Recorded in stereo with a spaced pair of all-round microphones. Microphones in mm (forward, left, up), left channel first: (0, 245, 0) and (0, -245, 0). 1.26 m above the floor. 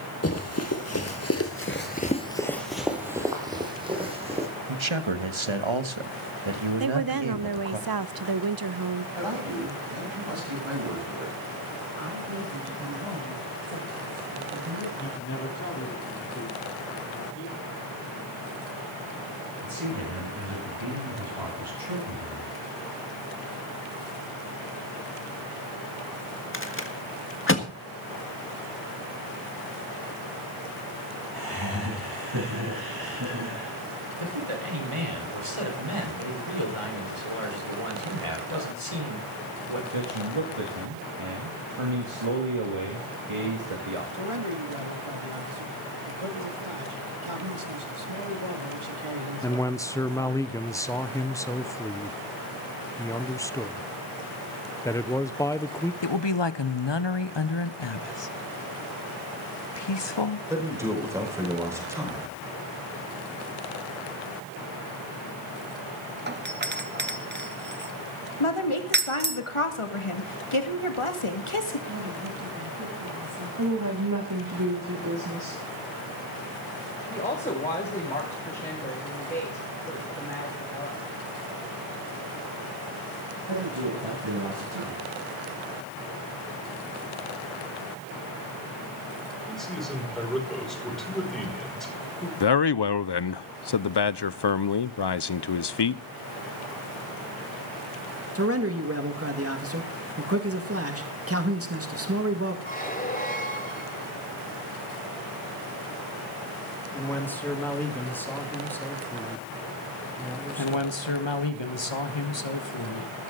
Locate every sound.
0.2 s running footsteps: 30° left (ahead or behind), 2.5 m; by 4.5 s 10° right (ahead or behind), 4 m
4.7 s a man speaking: 70° right (ahead or behind), 1.3 m
6.8 s a woman speaking: 50° right (ahead or behind), 0.5 m
9.2 s a man speaking: 65° right (ahead or behind), 9 m
12.0 s a woman speaking: 85° right, 6 m
15.0 s a man speaking: 35° left (ahead or behind), 3 m
19.6 s a man speaking: 75° right (ahead or behind), 7.5 m
26.5 s a rattle: 25° left (ahead or behind), 1.6 m
31.3 s laughter: 45° right (ahead or behind), 9 m
34.2 s a man speaking: 85° right, 4 m
39.9 s a man speaking: 80° right, 2 m
44.1 s a man speaking: 80° right, 2.5 m
49.4 s a man speaking: 5° left (ahead or behind), 0.8 m
56.0 s a woman speaking: 60° left (ahead or behind), 0.8 m
60.5 s a man speaking: 5° right (ahead or behind), 5.5 m
66.3 s a doorbell: 20° right (ahead or behind), 0.6 m
68.4 s a woman speaking: 80° left, 2 m
71.9 s a woman speaking: 40° right (ahead or behind), 8 m
73.6 s a woman speaking: 40° right (ahead or behind), 2 m
77.1 s a woman speaking: 15° left (ahead or behind), 5.5 m
83.5 s a man speaking: 65° right (ahead or behind), 7 m
89.5 s a man speaking: centre (ahead or behind), 5.5 m
92.4 s a man speaking: 55° left (ahead or behind), 0.6 m
98.3 s a man speaking: 30° right (ahead or behind), 1.8 m
102.7 s a squeak: 15° left (ahead or behind), 2 m
106.9 s a man speaking: 5° left (ahead or behind), 2.5 m
110.6 s a man speaking: 60° left (ahead or behind), 1.6 m